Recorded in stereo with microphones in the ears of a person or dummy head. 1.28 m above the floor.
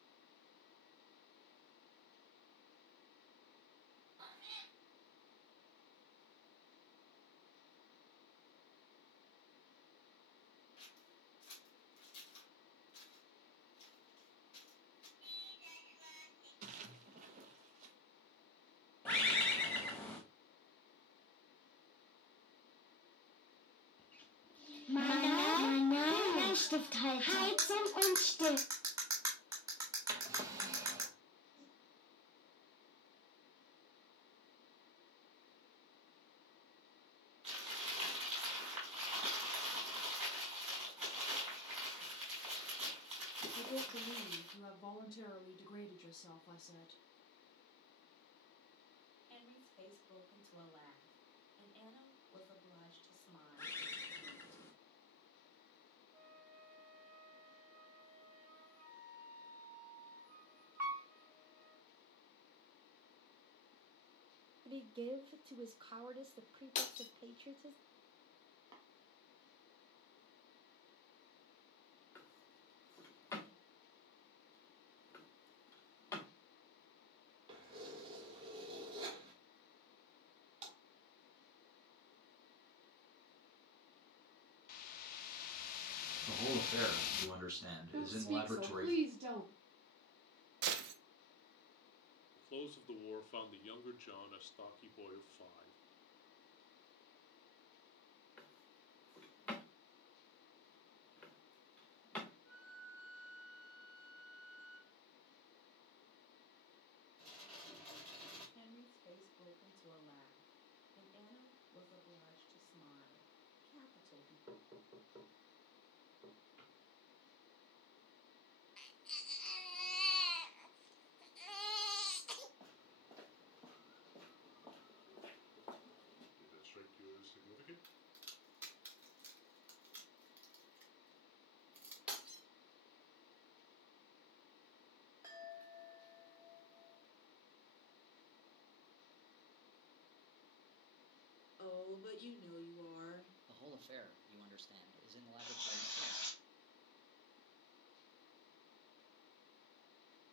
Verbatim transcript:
Stifthalter. Heizung und Stift. I don't believe you have voluntarily degraded yourself, I said. Henry's face broke into a laugh, and Anna was obliged to smile. Did he give to his cowardice the pretext of patriotism? The whole affair, you understand, don't is in laboratory. So please don't. The close of the war found the younger John a stocky boy of five. Henry's face broke into a laugh, and Anna was obliged to smile. Capital. Significant? Oh, but you know you are. The whole affair, you understand, is in the laboratory.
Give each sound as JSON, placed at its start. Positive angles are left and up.
{"t": 4.2, "sound": "a cat meowing", "side_deg": -20, "distance_m": 0.8}
{"t": 10.8, "sound": "scissors", "side_deg": 30, "distance_m": 2.0}
{"t": 15.2, "sound": "singing", "side_deg": -20, "distance_m": 3.5}
{"t": 16.6, "sound": "a splash", "side_deg": -40, "distance_m": 0.8}
{"t": 19.1, "sound": "a bird", "side_deg": 10, "distance_m": 1.0}
{"t": 24.0, "sound": "a cupboard door", "side_deg": 10, "distance_m": 0.5}
{"t": 27.6, "sound": "cutlery clinking", "side_deg": -20, "distance_m": 1.3}
{"t": 30.1, "sound": "a drawer", "side_deg": -20, "distance_m": 0.7}
{"t": 31.6, "sound": "a whoosh", "side_deg": -20, "distance_m": 3.0}
{"t": 37.4, "sound": "crumpling", "side_deg": -30, "distance_m": 3.5}
{"t": 43.5, "sound": "a woman speaking", "side_deg": 25, "distance_m": 0.7}
{"t": 49.3, "sound": "a woman speaking", "side_deg": 10, "distance_m": 3.0}
{"t": 53.6, "sound": "a bird", "side_deg": 15, "distance_m": 1.0}
{"t": 56.1, "sound": "a flute", "side_deg": -45, "distance_m": 1.9}
{"t": 60.8, "sound": "a piano", "side_deg": -15, "distance_m": 1.1}
{"t": 64.7, "sound": "a woman speaking", "side_deg": -25, "distance_m": 0.5}
{"t": 66.8, "sound": "breaking glass", "side_deg": 40, "distance_m": 1.4}
{"t": 68.7, "sound": "tapping", "side_deg": -25, "distance_m": 1.0}
{"t": 72.2, "sound": "a drawer", "side_deg": 15, "distance_m": 1.0}
{"t": 77.5, "sound": "keys jangling", "side_deg": -25, "distance_m": 0.9}
{"t": 80.6, "sound": "a splash", "side_deg": -35, "distance_m": 1.2}
{"t": 84.7, "sound": "a whoosh", "side_deg": 50, "distance_m": 0.6}
{"t": 86.3, "sound": "a man speaking", "side_deg": -15, "distance_m": 1.9}
{"t": 87.9, "sound": "a woman speaking", "side_deg": -30, "distance_m": 0.7}
{"t": 90.6, "sound": "a gunshot", "side_deg": -60, "distance_m": 0.7}
{"t": 92.4, "sound": "a man speaking", "side_deg": 40, "distance_m": 0.9}
{"t": 98.4, "sound": "a drawer", "side_deg": 5, "distance_m": 0.9}
{"t": 102.4, "sound": "a flute", "side_deg": -70, "distance_m": 1.7}
{"t": 107.2, "sound": "dishes clattering", "side_deg": -45, "distance_m": 3.5}
{"t": 108.5, "sound": "a woman speaking", "side_deg": 15, "distance_m": 1.1}
{"t": 114.5, "sound": "knocking", "side_deg": -15, "distance_m": 2.5}
{"t": 116.6, "sound": "a drawer", "side_deg": -60, "distance_m": 4.0}
{"t": 118.8, "sound": "a baby crying", "side_deg": 5, "distance_m": 0.7}
{"t": 122.6, "sound": "footsteps", "side_deg": -20, "distance_m": 2.5}
{"t": 126.4, "sound": "a man speaking", "side_deg": 45, "distance_m": 2.0}
{"t": 127.8, "sound": "a crack", "side_deg": -10, "distance_m": 1.4}
{"t": 132.1, "sound": "breaking glass", "side_deg": -10, "distance_m": 1.5}
{"t": 135.2, "sound": "a chime", "side_deg": -15, "distance_m": 1.3}
{"t": 141.6, "sound": "a woman speaking", "side_deg": 50, "distance_m": 1.1}
{"t": 143.5, "sound": "a man speaking", "side_deg": -30, "distance_m": 0.6}
{"t": 145.4, "sound": "tearing paper", "side_deg": 15, "distance_m": 1.0}